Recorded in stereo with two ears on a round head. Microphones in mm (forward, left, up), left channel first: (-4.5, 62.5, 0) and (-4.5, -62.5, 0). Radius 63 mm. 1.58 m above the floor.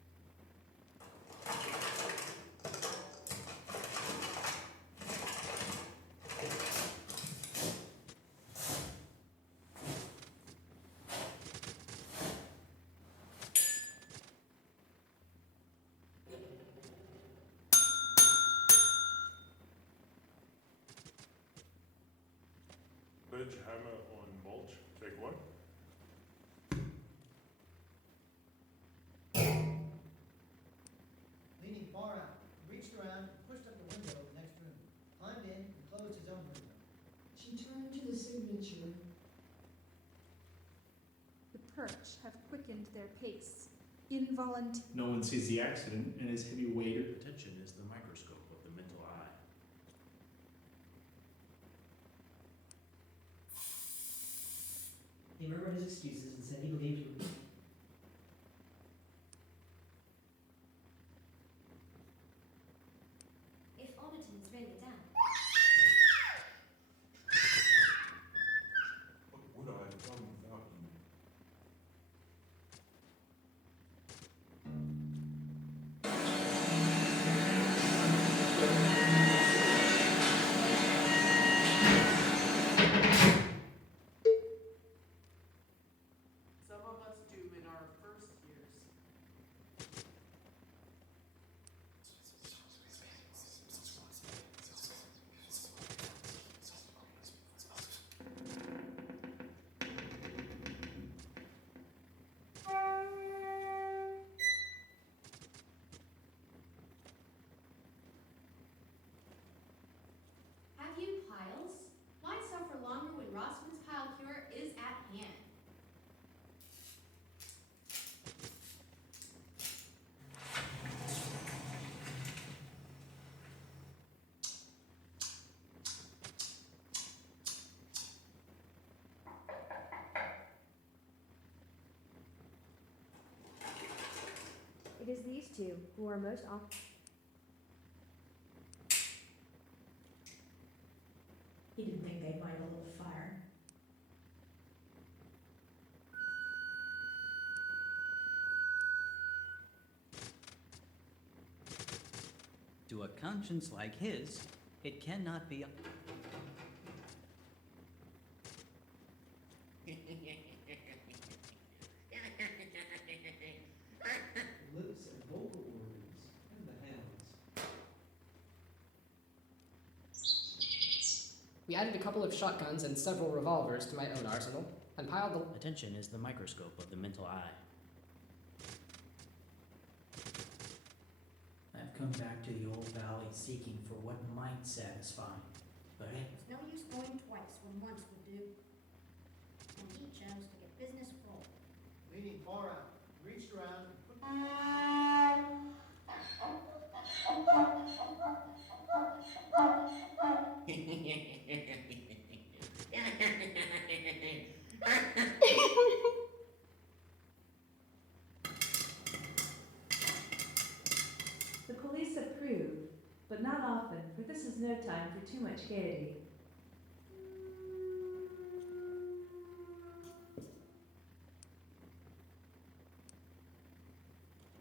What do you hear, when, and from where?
1.0 s a drawer: 25° left (ahead or behind), 1.5 m
6.7 s footsteps: 35° left (ahead or behind), 3 m; by 13.4 s 5° left (ahead or behind), 5.5 m
13.6 s a bell: 55° left (ahead or behind), 1.8 m
16.3 s cutlery clinking: 15° right (ahead or behind), 2.5 m
17.7 s a buzzer: 20° left (ahead or behind), 0.6 m
23.3 s hammering: 5° right (ahead or behind), 1.2 m
29.3 s a clunk: 30° right (ahead or behind), 5.5 m
31.6 s a man speaking: 35° right (ahead or behind), 3.5 m
37.4 s a woman speaking: 30° left (ahead or behind), 5.5 m
41.5 s a woman speaking: 25° right (ahead or behind), 0.6 m
44.9 s a man speaking: 55° left (ahead or behind), 2.5 m
47.1 s a man speaking: 70° left (ahead or behind), 1.6 m
53.5 s a hiss: 30° left (ahead or behind), 3 m
55.4 s a man speaking: 80° left, 4.5 m
57.2 s a snare drum: 40° right (ahead or behind), 4.5 m
63.8 s a woman speaking: 15° left (ahead or behind), 3 m
65.2 s a baby crying: 55° right (ahead or behind), 1.1 m
69.3 s a man speaking: 25° right (ahead or behind), 5.5 m
74.7 s a piano: 10° left (ahead or behind), 3 m
76.0 s an alarm: 5° left (ahead or behind), 1.4 m
81.8 s a cupboard door: 30° left (ahead or behind), 6 m
84.2 s a cowbell: 25° left (ahead or behind), 0.6 m
86.6 s a woman speaking: 10° left (ahead or behind), 3 m
92.0 s whispering: 25° right (ahead or behind), 1.4 m
98.1 s a squeak: 25° right (ahead or behind), 0.9 m
102.7 s a flute: 25° right (ahead or behind), 0.8 m
104.4 s a violin: 55° right (ahead or behind), 2.5 m
110.8 s a woman speaking: 5° left (ahead or behind), 5.5 m
116.6 s a camera shutter: 30° left (ahead or behind), 1.8 m
120.2 s a sliding door: 5° left (ahead or behind), 1.0 m
124.4 s ticking: 35° right (ahead or behind), 2.5 m
129.3 s knocking: 15° left (ahead or behind), 4 m
133.1 s a drawer: 65° left (ahead or behind), 2 m
135.0 s a woman speaking: 20° left (ahead or behind), 0.5 m
136.7 s a clap: 80° left, 5.5 m
140.2 s a finger snap: 30° left (ahead or behind), 5.5 m
141.8 s a woman speaking: 85° left, 2.5 m
146.1 s a flute: 20° right (ahead or behind), 0.9 m
152.9 s a man speaking: 5° left (ahead or behind), 0.6 m
155.8 s a rattle: centre (ahead or behind), 2.0 m
159.9 s laughter: 60° right (ahead or behind), 0.9 m
164.6 s a man speaking: 40° left (ahead or behind), 3 m
167.6 s an explosion: 60° right (ahead or behind), 0.7 m
170.1 s a bird: 45° right (ahead or behind), 4.5 m
171.7 s a man speaking: 30° left (ahead or behind), 1.1 m
175.5 s a man speaking: 40° left (ahead or behind), 0.6 m
181.7 s a man speaking: 30° left (ahead or behind), 2 m
186.3 s a woman speaking: 65° right (ahead or behind), 1.7 m
192.1 s a man speaking: 15° right (ahead or behind), 5.5 m
194.2 s a shout: 30° right (ahead or behind), 5.5 m
200.7 s laughter: 45° right (ahead or behind), 1.4 m
205.4 s a giggle: 10° left (ahead or behind), 0.6 m
208.4 s a pop: 60° right (ahead or behind), 1.0 m
211.7 s a woman speaking: 30° right (ahead or behind), 1.2 m
217.1 s a clunk: 15° left (ahead or behind), 4.5 m
220.0 s writing: 40° left (ahead or behind), 0.9 m